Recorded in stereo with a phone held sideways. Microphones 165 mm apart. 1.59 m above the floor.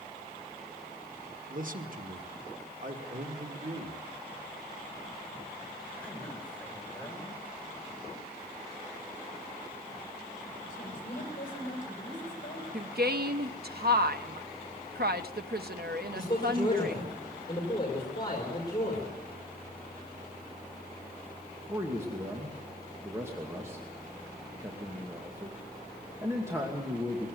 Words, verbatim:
Listen to me. I've wounded you. I'm not afraid of them. You gain time, cried the prisoner in a thundering. And the boy was wild with joy. We're used to them, the rest of us, Captain Nero. And in time we will be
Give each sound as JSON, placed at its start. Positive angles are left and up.
{"t": 1.5, "sound": "a man speaking", "side_deg": -60, "distance_m": 2.0}
{"t": 6.0, "sound": "a man speaking", "side_deg": 10, "distance_m": 8.0}
{"t": 10.7, "sound": "a woman speaking", "side_deg": 55, "distance_m": 8.5}
{"t": 12.7, "sound": "a woman speaking", "side_deg": -75, "distance_m": 1.0}
{"t": 16.1, "sound": "a man speaking", "side_deg": 30, "distance_m": 5.5}
{"t": 21.7, "sound": "a man speaking", "side_deg": -15, "distance_m": 2.5}